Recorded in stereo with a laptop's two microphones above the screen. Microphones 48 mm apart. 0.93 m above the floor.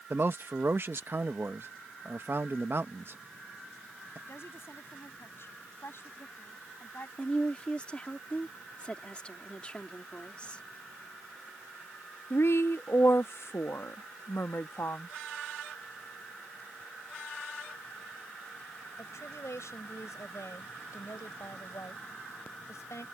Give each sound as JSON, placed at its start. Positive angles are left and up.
{"t": 0.1, "sound": "a man speaking", "side_deg": -55}
{"t": 4.3, "sound": "a woman speaking", "side_deg": 55}
{"t": 7.2, "sound": "a woman speaking", "side_deg": 25}
{"t": 12.3, "sound": "a woman speaking", "side_deg": 60}
{"t": 19.0, "sound": "a woman speaking", "side_deg": 80}